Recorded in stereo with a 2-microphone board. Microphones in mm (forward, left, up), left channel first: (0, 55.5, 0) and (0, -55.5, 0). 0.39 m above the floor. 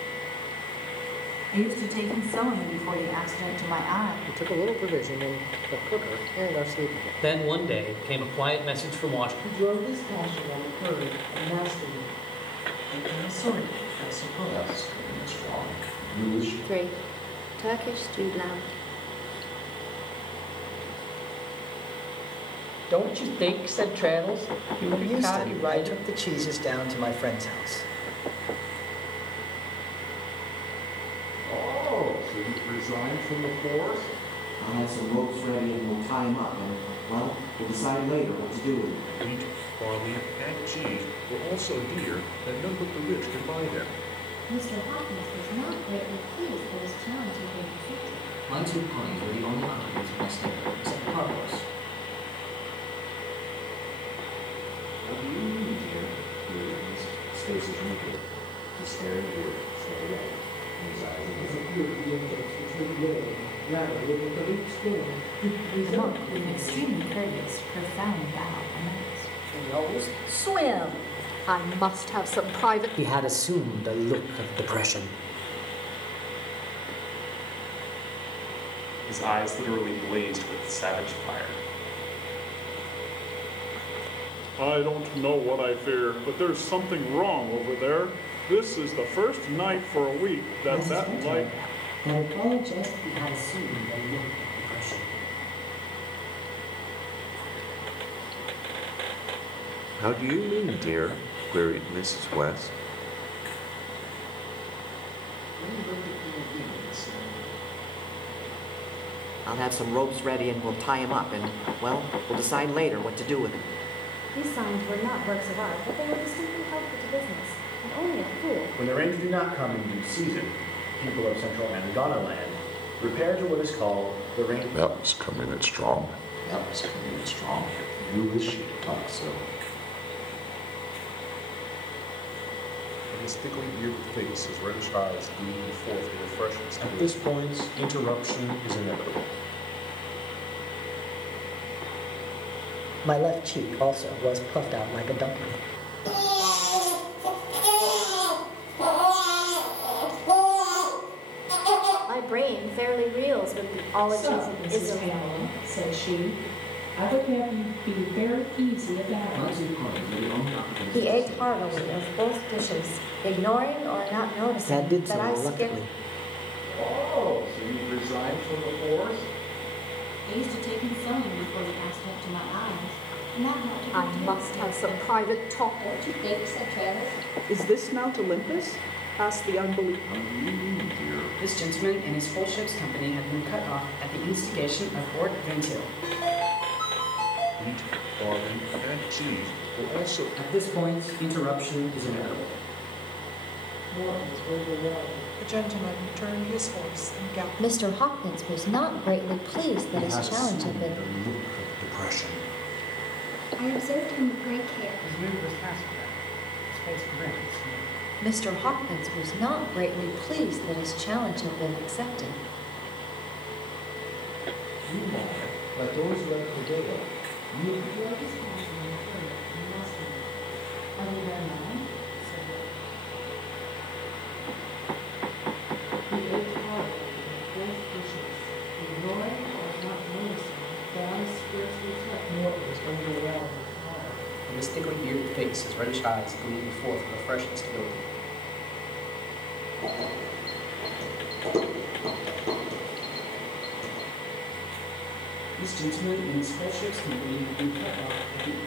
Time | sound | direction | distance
1.5 | a woman speaking | 15° right (ahead or behind) | 3 m
4.3 | a man speaking | 30° right (ahead or behind) | 0.8 m
7.2 | a man speaking | 5° left (ahead or behind) | 1.6 m
9.4 | a woman speaking | 45° right (ahead or behind) | 1.5 m
12.9 | a woman speaking | 25° left (ahead or behind) | 3.5 m
14.5 | a man speaking | 70° left (ahead or behind) | 7.5 m
16.6 | a woman speaking | 15° right (ahead or behind) | 0.9 m
22.9 | a woman speaking | 10° right (ahead or behind) | 1.6 m
24.9 | a man speaking | centre (ahead or behind) | 1.3 m
31.4 | a man speaking | centre (ahead or behind) | 3.5 m
34.6 | a man speaking | 70° left (ahead or behind) | 3 m
39.2 | a man speaking | 25° left (ahead or behind) | 1.5 m
44.5 | a woman speaking | 75° right (ahead or behind) | 7.5 m
48.5 | a man speaking | 55° right (ahead or behind) | 4 m
55.0 | a man speaking | 70° right (ahead or behind) | 6 m
57.3 | a man speaking | 20° right (ahead or behind) | 6 m
61.4 | a woman speaking | 45° left (ahead or behind) | 6 m
65.8 | a woman speaking | 20° left (ahead or behind) | 2.5 m
69.5 | a woman speaking | 15° right (ahead or behind) | 1.5 m
71.5 | a woman speaking | 5° left (ahead or behind) | 0.8 m
73.0 | a man speaking | 30° right (ahead or behind) | 0.9 m
79.1 | a man speaking | 5° left (ahead or behind) | 3 m
84.6 | a man speaking | 20° right (ahead or behind) | 1.0 m
90.7 | a man speaking | 60° right (ahead or behind) | 3.5 m
93.0 | a man speaking | 20° right (ahead or behind) | 6.5 m
100.0 | a man speaking | 25° right (ahead or behind) | 0.8 m
105.6 | a man speaking | 40° right (ahead or behind) | 4.5 m
109.5 | a man speaking | 10° right (ahead or behind) | 1.0 m
114.3 | a woman speaking | 20° right (ahead or behind) | 1.1 m
118.8 | a man speaking | 15° right (ahead or behind) | 1.7 m
124.7 | a man speaking | 15° right (ahead or behind) | 1.0 m
126.5 | a man speaking | 5° left (ahead or behind) | 3.5 m
133.1 | a man speaking | 30° left (ahead or behind) | 1.3 m
136.8 | a man speaking | 50° left (ahead or behind) | 1.6 m
143.0 | a man speaking | 10° right (ahead or behind) | 1.2 m
146.1 | a baby crying | 65° left (ahead or behind) | 6.5 m
152.1 | a woman speaking | 20° right (ahead or behind) | 1.5 m
154.1 | a woman speaking | 70° right (ahead or behind) | 7 m
159.3 | a man speaking | 45° right (ahead or behind) | 3.5 m
160.9 | a woman speaking | 25° left (ahead or behind) | 1.9 m
164.7 | a man speaking | 20° right (ahead or behind) | 0.8 m
166.7 | a man speaking | 10° right (ahead or behind) | 6 m
170.3 | a woman speaking | 65° left (ahead or behind) | 3 m
173.9 | a woman speaking | 20° left (ahead or behind) | 1.2 m
175.8 | a woman speaking | 55° left (ahead or behind) | 3 m
177.5 | a woman speaking | 25° right (ahead or behind) | 0.8 m
180.0 | a man speaking | 10° right (ahead or behind) | 4 m
181.4 | a man speaking | 10° left (ahead or behind) | 2 m
186.0 | a ringtone | 15° left (ahead or behind) | 5.5 m
187.6 | a man speaking | 35° right (ahead or behind) | 1.2 m
190.4 | a man speaking | 20° left (ahead or behind) | 4 m
193.9 | a woman speaking | 30° left (ahead or behind) | 7.5 m
195.4 | a woman speaking | 5° right (ahead or behind) | 1.7 m
197.6 | a woman speaking | 45° left (ahead or behind) | 1.3 m
199.9 | a man speaking | 30° right (ahead or behind) | 1.8 m
203.6 | a woman speaking | 5° right (ahead or behind) | 3 m
205.0 | a man speaking | 10° right (ahead or behind) | 2 m
208.2 | a woman speaking | centre (ahead or behind) | 2.0 m
214.9 | a man speaking | 60° left (ahead or behind) | 1.5 m
217.8 | a woman speaking | 80° right | 6 m
221.0 | a woman speaking | 35° left (ahead or behind) | 3.5 m
226.1 | a woman speaking | 50° left (ahead or behind) | 3 m
232.3 | a woman speaking | 25° right (ahead or behind) | 5 m
234.5 | a man speaking | 5° left (ahead or behind) | 2 m
239.8 | keys jangling | 70° right (ahead or behind) | 5.5 m
245.6 | a man speaking | 75° left (ahead or behind) | 4.5 m